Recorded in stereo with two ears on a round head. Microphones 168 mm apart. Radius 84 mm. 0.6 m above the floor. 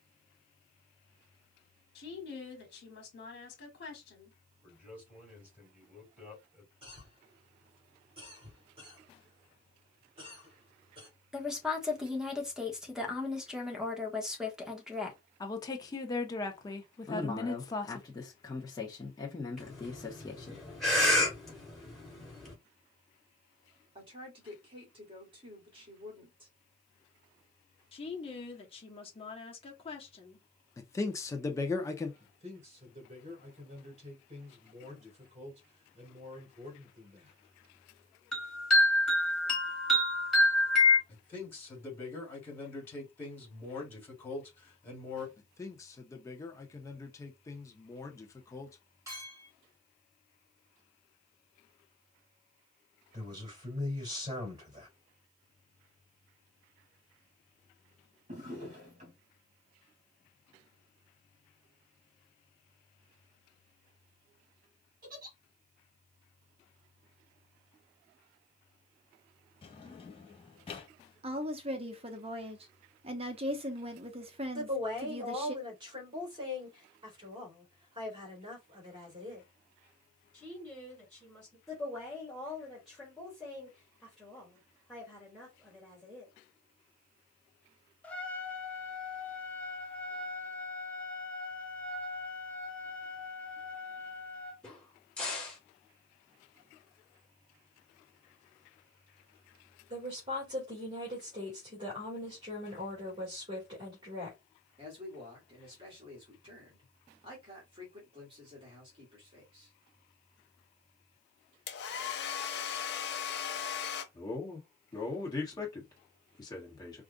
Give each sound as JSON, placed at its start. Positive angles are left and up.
{"t": 1.9, "sound": "a woman speaking", "side_deg": 55, "distance_m": 1.6}
{"t": 4.6, "sound": "a man speaking", "side_deg": -5, "distance_m": 3.5}
{"t": 6.8, "sound": "a cough", "side_deg": -30, "distance_m": 2.0}
{"t": 11.3, "sound": "a woman speaking", "side_deg": -5, "distance_m": 1.1}
{"t": 15.4, "sound": "a woman speaking", "side_deg": 20, "distance_m": 0.7}
{"t": 17.1, "sound": "a man speaking", "side_deg": 20, "distance_m": 0.9}
{"t": 19.6, "sound": "breathing", "side_deg": 0, "distance_m": 2.5}
{"t": 23.9, "sound": "a woman speaking", "side_deg": -30, "distance_m": 1.7}
{"t": 27.9, "sound": "a woman speaking", "side_deg": 30, "distance_m": 1.2}
{"t": 30.8, "sound": "a man speaking", "side_deg": 15, "distance_m": 0.6}
{"t": 32.2, "sound": "a man speaking", "side_deg": -35, "distance_m": 2.5}
{"t": 38.3, "sound": "a chime", "side_deg": 0, "distance_m": 3.5}
{"t": 41.1, "sound": "a man speaking", "side_deg": 10, "distance_m": 2.0}
{"t": 45.4, "sound": "a man speaking", "side_deg": 15, "distance_m": 0.7}
{"t": 49.1, "sound": "a clink", "side_deg": -20, "distance_m": 3.0}
{"t": 53.1, "sound": "a man speaking", "side_deg": -25, "distance_m": 3.5}
{"t": 58.3, "sound": "a drawer", "side_deg": -40, "distance_m": 2.0}
{"t": 65.0, "sound": "a giggle", "side_deg": -50, "distance_m": 1.7}
{"t": 69.6, "sound": "a drawer", "side_deg": 30, "distance_m": 1.1}
{"t": 71.2, "sound": "a woman speaking", "side_deg": -30, "distance_m": 0.7}
{"t": 74.5, "sound": "a woman speaking", "side_deg": -25, "distance_m": 2.5}
{"t": 80.3, "sound": "a woman speaking", "side_deg": 5, "distance_m": 2.5}
{"t": 81.7, "sound": "a woman speaking", "side_deg": 0, "distance_m": 2.0}
{"t": 88.0, "sound": "a trumpet", "side_deg": 5, "distance_m": 0.7}
{"t": 94.6, "sound": "a crack", "side_deg": 5, "distance_m": 1.8}
{"t": 99.9, "sound": "a woman speaking", "side_deg": -30, "distance_m": 2.0}
{"t": 104.8, "sound": "a man speaking", "side_deg": -30, "distance_m": 1.6}
{"t": 111.7, "sound": "a hair dryer", "side_deg": 60, "distance_m": 0.7}
{"t": 114.1, "sound": "a man speaking", "side_deg": 20, "distance_m": 1.2}